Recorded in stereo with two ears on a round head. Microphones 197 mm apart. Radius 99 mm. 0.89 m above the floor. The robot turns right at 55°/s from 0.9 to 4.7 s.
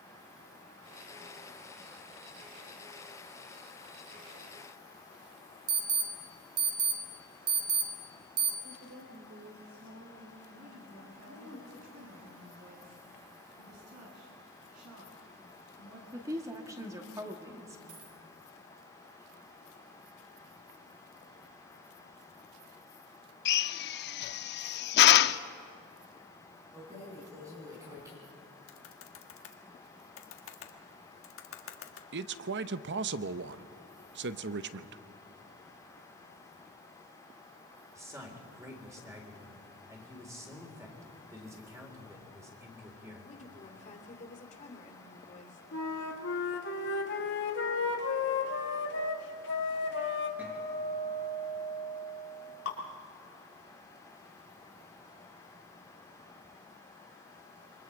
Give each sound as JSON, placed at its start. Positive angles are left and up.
{"t": 5.7, "sound": "an alarm", "side_deg": -50, "distance_m": 3.5}
{"t": 8.6, "sound": "a woman speaking", "side_deg": -70, "distance_m": 3.5}
{"t": 10.6, "sound": "a woman speaking", "side_deg": -75, "distance_m": 9.0}
{"t": 16.1, "sound": "a woman speaking", "side_deg": -15, "distance_m": 2.0}
{"t": 17.9, "sound": "a dropped coin", "side_deg": -50, "distance_m": 9.0}
{"t": 23.4, "sound": "a drill", "side_deg": 50, "distance_m": 0.7}
{"t": 26.7, "sound": "keys jangling", "side_deg": -15, "distance_m": 5.5}
{"t": 28.7, "sound": "typing on a keyboard", "side_deg": 65, "distance_m": 1.6}
{"t": 32.1, "sound": "a man speaking", "side_deg": -55, "distance_m": 0.7}
{"t": 38.0, "sound": "a man speaking", "side_deg": -15, "distance_m": 4.0}
{"t": 43.2, "sound": "a woman speaking", "side_deg": 35, "distance_m": 3.0}
{"t": 45.7, "sound": "a flute", "side_deg": 55, "distance_m": 1.9}
{"t": 50.4, "sound": "a guitar", "side_deg": -10, "distance_m": 8.0}
{"t": 52.6, "sound": "dripping", "side_deg": 65, "distance_m": 4.0}